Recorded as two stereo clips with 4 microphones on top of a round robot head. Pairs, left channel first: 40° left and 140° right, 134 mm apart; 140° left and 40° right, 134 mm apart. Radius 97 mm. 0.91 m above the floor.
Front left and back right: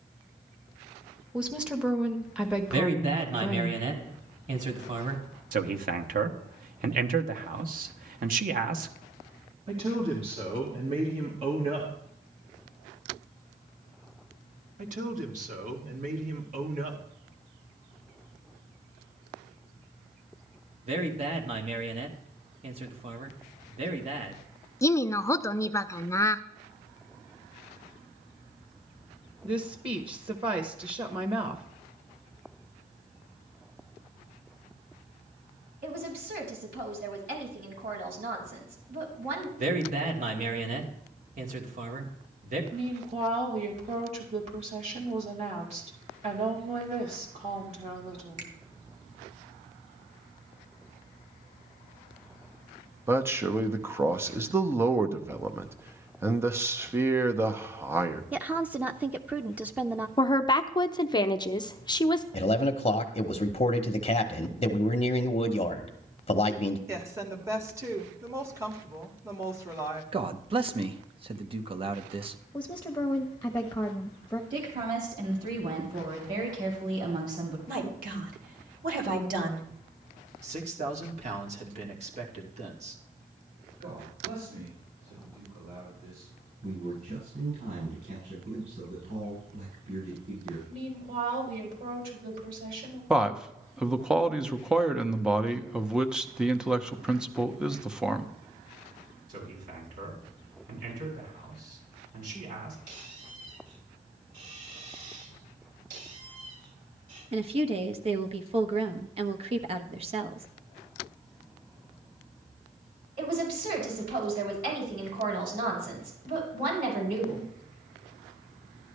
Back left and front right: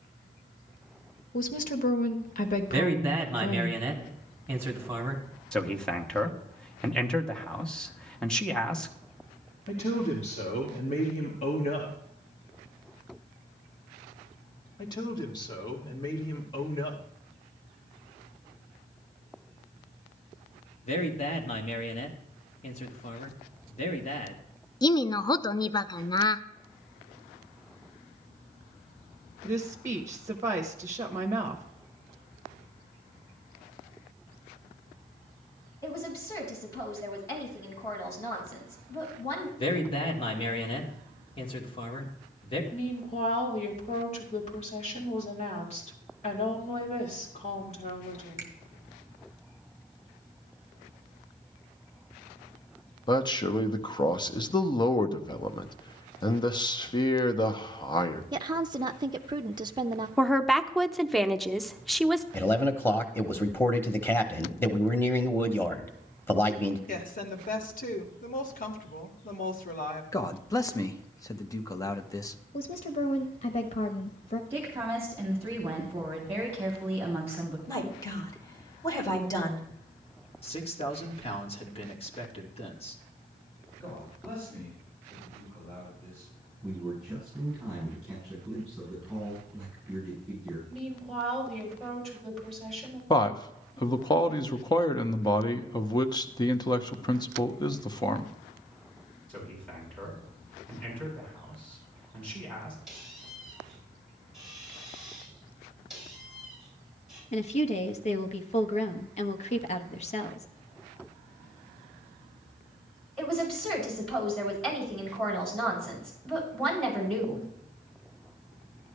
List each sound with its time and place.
1.3 s a woman speaking: 135° left, 1.4 m
2.7 s a man speaking: 110° right, 2.5 m
5.5 s a man speaking: 135° right, 1.1 m
9.7 s a man speaking: 175° left, 2 m
14.8 s a man speaking: 160° right, 2.5 m
20.9 s a man speaking: 175° left, 1.8 m
24.8 s a woman speaking: 100° left, 0.5 m
29.4 s a woman speaking: 105° right, 1.3 m
35.8 s a woman speaking: 155° right, 5.5 m
39.6 s a man speaking: 165° right, 2 m
42.7 s a woman speaking: straight behind, 4.5 m
48.4 s a finger snap: 110° right, 1.8 m
53.1 s a man speaking: 160° left, 0.9 m
58.3 s a woman speaking: 70° right, 0.6 m
60.2 s a woman speaking: 50° left, 0.8 m
62.3 s a man speaking: 70° left, 0.9 m
66.9 s a woman speaking: 150° left, 1.9 m
70.1 s a man speaking: 165° right, 1.1 m
72.5 s a woman speaking: 115° left, 1.1 m
74.5 s a woman speaking: 115° right, 2.5 m
77.7 s a woman speaking: 155° right, 3.5 m
80.4 s a man speaking: 175° right, 2.5 m
83.8 s a man speaking: 145° right, 6.5 m
86.6 s a man speaking: 125° right, 8 m
90.7 s a woman speaking: 130° right, 6.5 m
93.1 s a man speaking: 140° left, 1.0 m
99.3 s a man speaking: 140° right, 7.5 m
102.9 s a squeak: 130° right, 7 m
107.3 s a woman speaking: 175° left, 1.1 m
113.2 s a woman speaking: 135° right, 8.5 m